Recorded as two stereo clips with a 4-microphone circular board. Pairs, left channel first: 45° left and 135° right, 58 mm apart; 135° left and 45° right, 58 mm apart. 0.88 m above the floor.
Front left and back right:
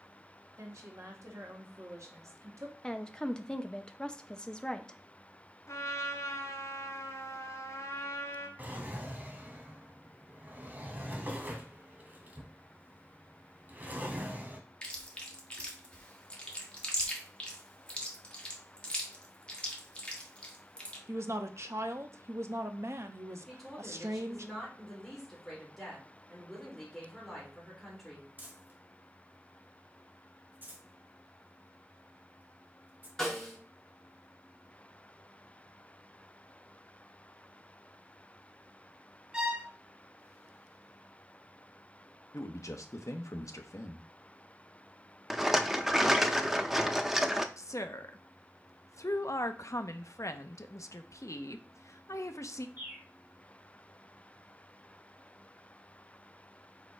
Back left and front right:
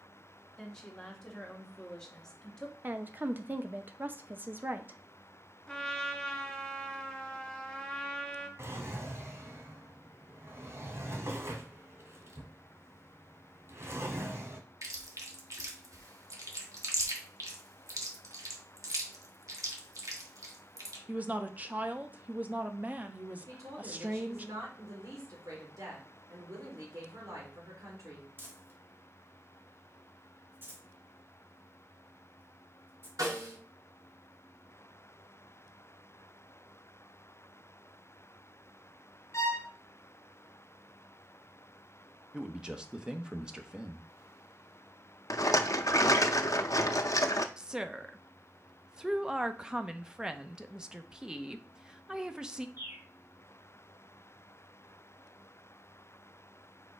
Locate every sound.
0.6 s a woman speaking: 150° right, 1.6 m
2.8 s a woman speaking: 20° right, 0.6 m
5.7 s a trumpet: 55° left, 1.5 m
8.6 s a drawer: 80° right, 1.4 m
14.8 s chewing: 25° right, 1.4 m
21.1 s a woman speaking: 105° right, 0.7 m
23.5 s a woman speaking: 40° right, 3.5 m
28.4 s crumpling: 90° right, 1.5 m
33.2 s a snare drum: 40° right, 4 m
39.3 s a violin: 155° left, 1.9 m
42.3 s a man speaking: 30° left, 0.9 m
45.3 s a rattle: 140° left, 0.5 m
47.6 s a woman speaking: 30° left, 0.6 m
52.8 s a bird: 85° right, 1.6 m